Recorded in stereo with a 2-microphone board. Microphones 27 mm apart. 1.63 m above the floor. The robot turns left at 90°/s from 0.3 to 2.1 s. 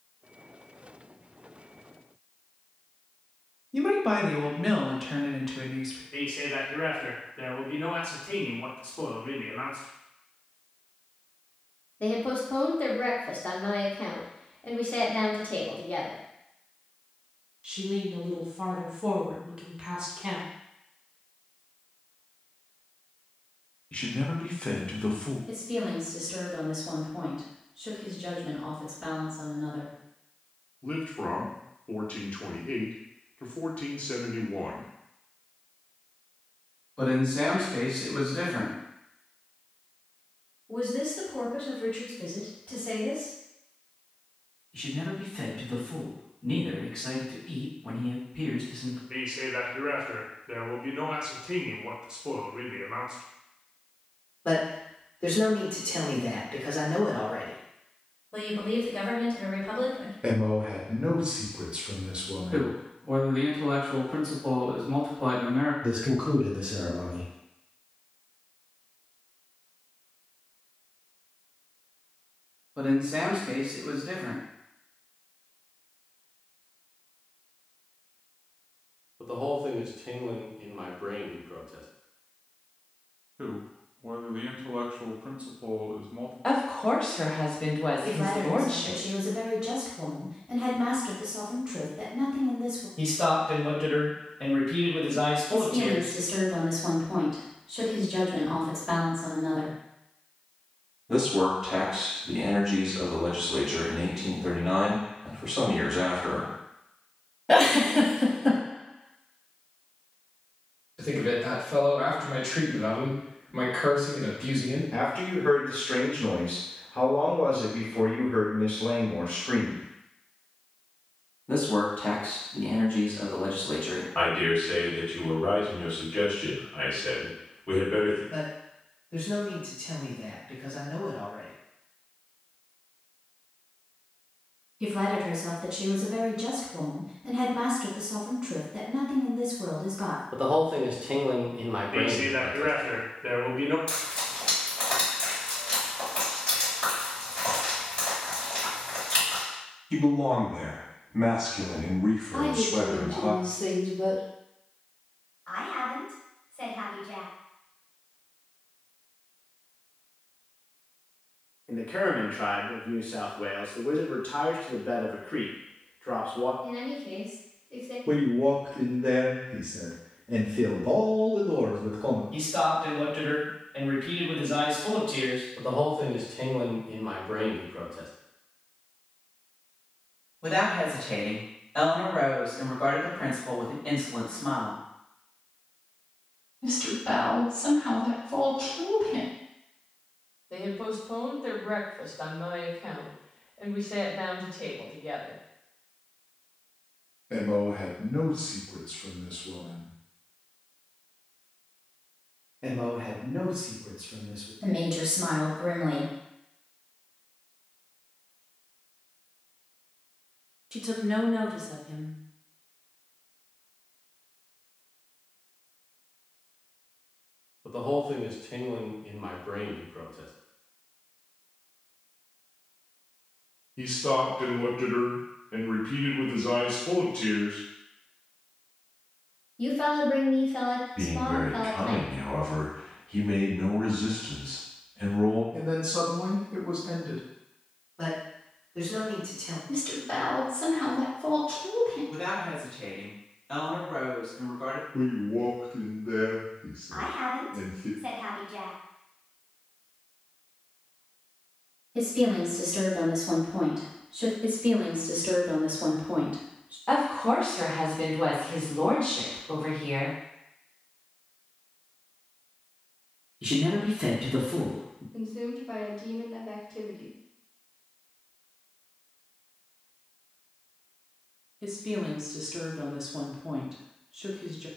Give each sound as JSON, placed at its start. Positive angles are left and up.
{"t": 3.7, "sound": "a woman speaking", "side_deg": -5, "distance_m": 0.5}
{"t": 6.1, "sound": "a man speaking", "side_deg": 70, "distance_m": 1.1}
{"t": 12.0, "sound": "a woman speaking", "side_deg": 65, "distance_m": 0.6}
{"t": 17.6, "sound": "a woman speaking", "side_deg": -35, "distance_m": 0.8}
{"t": 23.9, "sound": "a man speaking", "side_deg": 40, "distance_m": 0.5}
{"t": 25.5, "sound": "a woman speaking", "side_deg": -10, "distance_m": 1.7}
{"t": 30.8, "sound": "a man speaking", "side_deg": 60, "distance_m": 0.5}
{"t": 37.0, "sound": "a man speaking", "side_deg": 55, "distance_m": 1.6}
{"t": 40.7, "sound": "a woman speaking", "side_deg": 55, "distance_m": 1.8}
{"t": 44.7, "sound": "a man speaking", "side_deg": 20, "distance_m": 1.7}
{"t": 49.1, "sound": "a man speaking", "side_deg": -30, "distance_m": 0.7}
{"t": 54.5, "sound": "a man speaking", "side_deg": 85, "distance_m": 1.1}
{"t": 58.3, "sound": "a woman speaking", "side_deg": 70, "distance_m": 1.2}
{"t": 60.2, "sound": "a man speaking", "side_deg": -40, "distance_m": 0.6}
{"t": 62.5, "sound": "a man speaking", "side_deg": 15, "distance_m": 1.6}
{"t": 65.8, "sound": "a man speaking", "side_deg": -45, "distance_m": 0.6}
{"t": 72.8, "sound": "a man speaking", "side_deg": -35, "distance_m": 0.7}
{"t": 79.2, "sound": "a man speaking", "side_deg": -25, "distance_m": 0.6}
{"t": 83.4, "sound": "a man speaking", "side_deg": -55, "distance_m": 0.5}
{"t": 86.4, "sound": "a woman speaking", "side_deg": 30, "distance_m": 0.6}
{"t": 88.0, "sound": "a woman speaking", "side_deg": -35, "distance_m": 0.7}
{"t": 93.0, "sound": "a man speaking", "side_deg": 30, "distance_m": 0.7}
{"t": 95.5, "sound": "a woman speaking", "side_deg": 0, "distance_m": 1.4}
{"t": 101.1, "sound": "a man speaking", "side_deg": -5, "distance_m": 1.2}
{"t": 107.5, "sound": "a giggle", "side_deg": 10, "distance_m": 0.5}
{"t": 111.0, "sound": "a man speaking", "side_deg": 15, "distance_m": 1.5}
{"t": 114.9, "sound": "a man speaking", "side_deg": 75, "distance_m": 1.1}
{"t": 121.5, "sound": "a man speaking", "side_deg": 75, "distance_m": 0.7}
{"t": 124.2, "sound": "a man speaking", "side_deg": 70, "distance_m": 1.4}
{"t": 128.3, "sound": "a man speaking", "side_deg": 80, "distance_m": 1.3}
{"t": 134.8, "sound": "a woman speaking", "side_deg": -25, "distance_m": 1.1}
{"t": 140.3, "sound": "a man speaking", "side_deg": -50, "distance_m": 0.5}
{"t": 141.9, "sound": "a man speaking", "side_deg": -40, "distance_m": 0.7}
{"t": 143.9, "sound": "frying", "side_deg": 35, "distance_m": 1.7}
{"t": 149.9, "sound": "a man speaking", "side_deg": 5, "distance_m": 1.5}
{"t": 152.3, "sound": "a woman speaking", "side_deg": 45, "distance_m": 0.7}
{"t": 155.5, "sound": "a woman speaking", "side_deg": 45, "distance_m": 1.9}
{"t": 161.7, "sound": "a man speaking", "side_deg": 65, "distance_m": 0.8}
{"t": 166.6, "sound": "a woman speaking", "side_deg": 20, "distance_m": 1.5}
{"t": 168.1, "sound": "a man speaking", "side_deg": -55, "distance_m": 0.5}
{"t": 172.3, "sound": "a man speaking", "side_deg": 40, "distance_m": 1.8}
{"t": 175.6, "sound": "a man speaking", "side_deg": -15, "distance_m": 1.6}
{"t": 180.4, "sound": "a woman speaking", "side_deg": 45, "distance_m": 1.9}
{"t": 186.6, "sound": "a woman speaking", "side_deg": 45, "distance_m": 2.0}
{"t": 190.5, "sound": "a woman speaking", "side_deg": 45, "distance_m": 1.7}
{"t": 197.3, "sound": "a man speaking", "side_deg": 40, "distance_m": 1.2}
{"t": 202.6, "sound": "a man speaking", "side_deg": -20, "distance_m": 0.7}
{"t": 204.6, "sound": "a woman speaking", "side_deg": -25, "distance_m": 0.9}
{"t": 210.7, "sound": "a woman speaking", "side_deg": -15, "distance_m": 0.6}
{"t": 217.7, "sound": "a man speaking", "side_deg": 20, "distance_m": 0.6}
{"t": 223.8, "sound": "a man speaking", "side_deg": 50, "distance_m": 0.6}
{"t": 229.6, "sound": "a woman speaking", "side_deg": 45, "distance_m": 0.7}
{"t": 231.0, "sound": "a man speaking", "side_deg": 40, "distance_m": 1.8}
{"t": 235.5, "sound": "a woman speaking", "side_deg": -40, "distance_m": 0.9}
{"t": 238.0, "sound": "a man speaking", "side_deg": 40, "distance_m": 1.9}
{"t": 239.7, "sound": "a woman speaking", "side_deg": 65, "distance_m": 1.2}
{"t": 242.1, "sound": "a woman speaking", "side_deg": 30, "distance_m": 1.2}
{"t": 244.9, "sound": "a man speaking", "side_deg": 75, "distance_m": 0.6}
{"t": 246.9, "sound": "a woman speaking", "side_deg": -40, "distance_m": 0.8}
{"t": 251.9, "sound": "a woman speaking", "side_deg": -15, "distance_m": 1.1}
{"t": 254.4, "sound": "a woman speaking", "side_deg": -70, "distance_m": 0.6}
{"t": 256.9, "sound": "a woman speaking", "side_deg": 50, "distance_m": 1.2}
{"t": 263.4, "sound": "a man speaking", "side_deg": -20, "distance_m": 0.5}
{"t": 265.1, "sound": "a woman speaking", "side_deg": 25, "distance_m": 1.5}
{"t": 271.6, "sound": "a woman speaking", "side_deg": -15, "distance_m": 0.6}